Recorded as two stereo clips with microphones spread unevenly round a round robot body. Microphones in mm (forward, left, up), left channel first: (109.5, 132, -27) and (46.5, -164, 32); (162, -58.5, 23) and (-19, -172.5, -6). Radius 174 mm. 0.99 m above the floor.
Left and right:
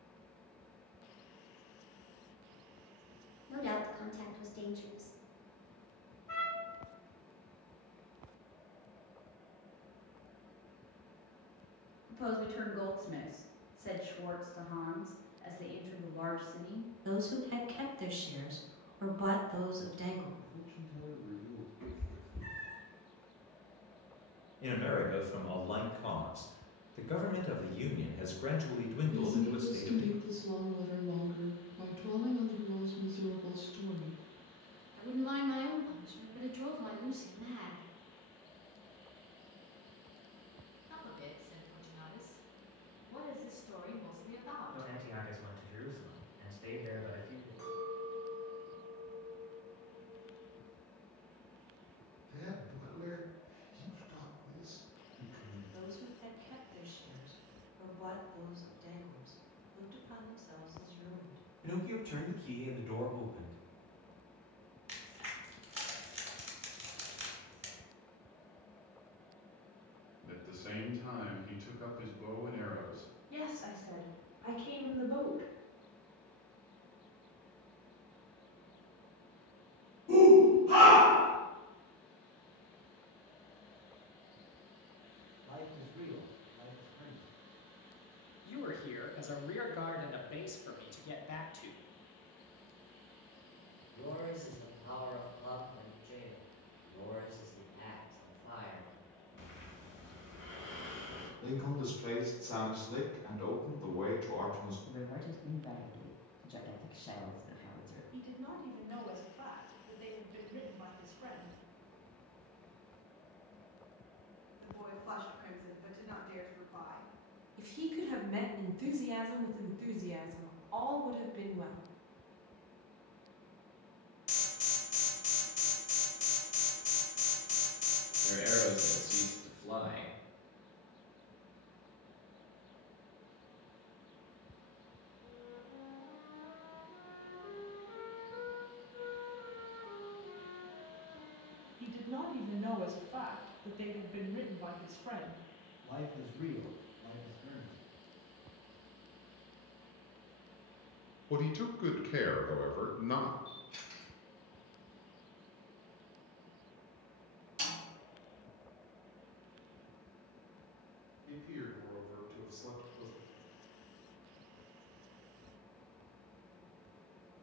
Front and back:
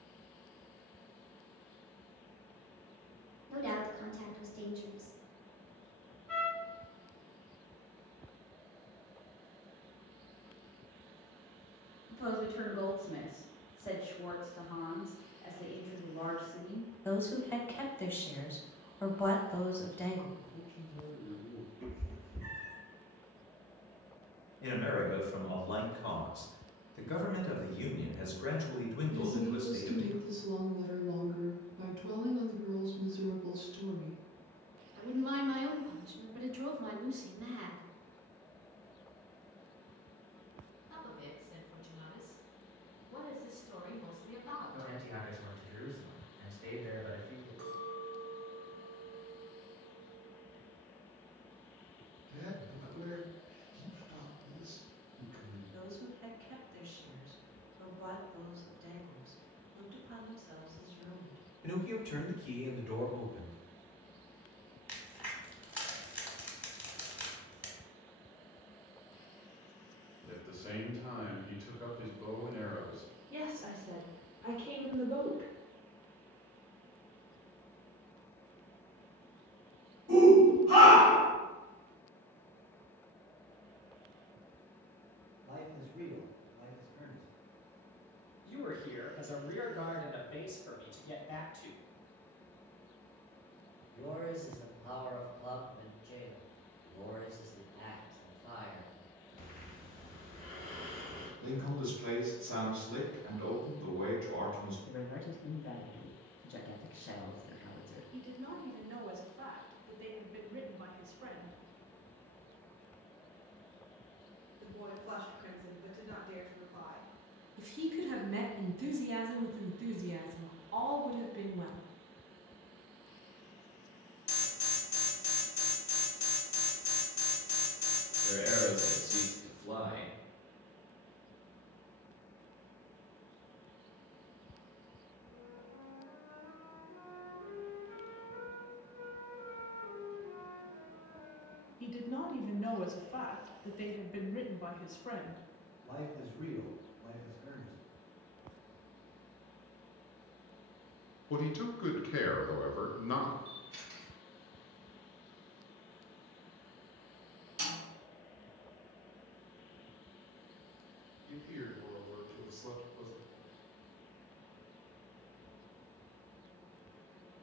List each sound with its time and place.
3.5 s a woman speaking: 140° left, 1.7 m
6.3 s a trumpet: 135° left, 0.8 m
12.1 s a woman speaking: 95° left, 0.8 m
17.1 s a woman speaking: 55° right, 0.7 m
20.4 s a man speaking: 110° left, 0.6 m
21.8 s a cat meowing: 170° left, 2.0 m
24.6 s a man speaking: 35° left, 0.6 m
29.1 s a woman speaking: 170° left, 0.6 m
35.0 s a woman speaking: 160° right, 0.6 m
40.9 s a woman speaking: 70° left, 1.2 m
44.7 s a man speaking: 175° right, 0.9 m
47.6 s a clink: 155° right, 1.4 m
52.3 s a man speaking: 175° right, 1.5 m
55.7 s a woman speaking: 155° right, 1.5 m
61.6 s a man speaking: 150° left, 1.5 m
64.9 s a crack: 45° right, 0.9 m
70.2 s a man speaking: 140° left, 1.0 m
73.3 s a woman speaking: 140° left, 1.3 m
80.1 s a shout: 145° left, 1.9 m
85.4 s a man speaking: 140° right, 1.1 m
88.5 s a man speaking: 75° left, 0.5 m
93.9 s a man speaking: 125° left, 1.1 m
99.4 s breathing: 130° left, 1.4 m
101.4 s a man speaking: straight behind, 1.6 m
104.9 s a man speaking: 5° left, 0.6 m
108.1 s a woman speaking: 145° right, 0.7 m
114.6 s a woman speaking: 150° left, 1.6 m
117.6 s a woman speaking: 135° right, 0.8 m
124.3 s an alarm: 20° left, 0.6 m
128.2 s a man speaking: 85° left, 0.7 m
135.2 s a flute: 140° left, 0.8 m
141.8 s a woman speaking: 30° right, 0.8 m
145.8 s a man speaking: 110° left, 0.7 m
151.3 s a man speaking: 25° left, 0.5 m
153.4 s a camera shutter: 175° right, 0.9 m
157.6 s a snare drum: 160° right, 1.4 m
161.2 s a man speaking: 170° left, 1.5 m